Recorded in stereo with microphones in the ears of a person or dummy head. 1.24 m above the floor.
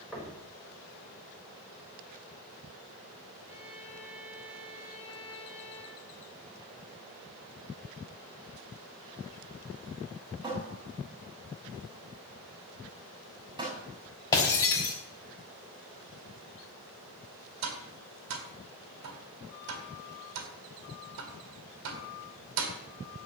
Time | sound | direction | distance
0.1 | knocking | 5° right (ahead or behind) | 5.5 m
3.5 | a violin | 10° right (ahead or behind) | 7 m
10.4 | a cupboard door | 25° right (ahead or behind) | 6 m
14.3 | breaking glass | 20° left (ahead or behind) | 4.5 m
17.6 | tapping | 70° right (ahead or behind) | 3.5 m